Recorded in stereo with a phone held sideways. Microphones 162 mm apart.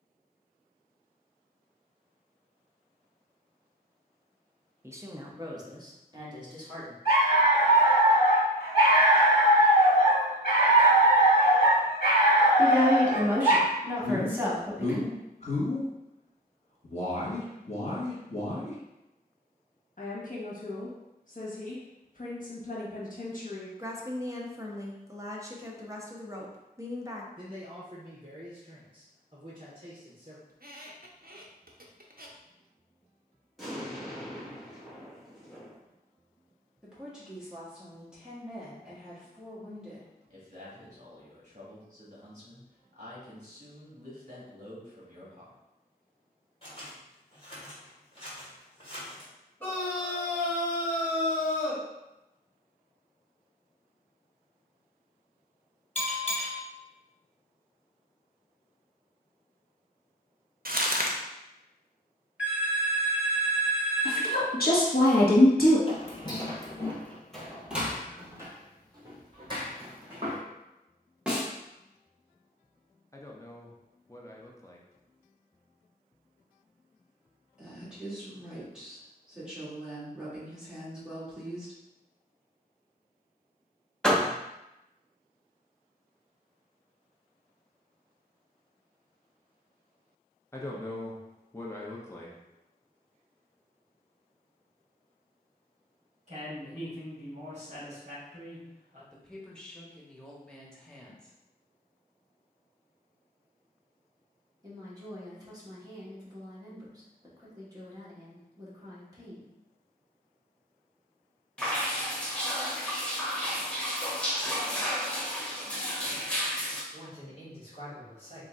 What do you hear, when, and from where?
4.8 s a woman speaking: 15° right (ahead or behind), 0.5 m; by 7.0 s 30° right (ahead or behind), 1.7 m
7.0 s a dog barking: 70° left (ahead or behind), 1.2 m
12.6 s a woman speaking: 10° right (ahead or behind), 1.0 m
14.0 s a man speaking: 45° left (ahead or behind), 1.4 m
20.0 s a woman speaking: 55° left (ahead or behind), 1.2 m
23.8 s a woman speaking: 20° right (ahead or behind), 0.7 m
27.4 s a man speaking: 35° right (ahead or behind), 0.8 m
30.5 s a squeak: 65° right (ahead or behind), 0.6 m
33.6 s an explosion: centre (ahead or behind), 1.7 m
36.8 s a woman speaking: 5° right (ahead or behind), 1.8 m
40.3 s a man speaking: 50° right (ahead or behind), 1.6 m
46.6 s scissors: 35° left (ahead or behind), 1.4 m
49.6 s a scream: 10° left (ahead or behind), 1.9 m
56.0 s a bell: 45° left (ahead or behind), 1.5 m
60.6 s crumpling: 65° right (ahead or behind), 0.5 m
62.4 s a phone ringing: 10° right (ahead or behind), 1.8 m
64.0 s a woman speaking: 70° left (ahead or behind), 1.2 m
65.9 s footsteps: 40° left (ahead or behind), 1.1 m; by 70.4 s 35° right (ahead or behind), 2 m
71.3 s a snare drum: 5° right (ahead or behind), 1.0 m
73.1 s a man speaking: 20° left (ahead or behind), 0.5 m
77.6 s a woman speaking: 5° right (ahead or behind), 2.0 m
84.0 s a door slam: 5° left (ahead or behind), 0.6 m
90.5 s a man speaking: 15° left (ahead or behind), 0.6 m
96.3 s a woman speaking: 45° right (ahead or behind), 1.9 m
99.1 s a woman speaking: 5° left (ahead or behind), 0.9 m
104.6 s a woman speaking: 25° right (ahead or behind), 1.4 m
111.6 s dripping: 5° left (ahead or behind), 1.0 m
116.9 s a man speaking: 35° left (ahead or behind), 1.5 m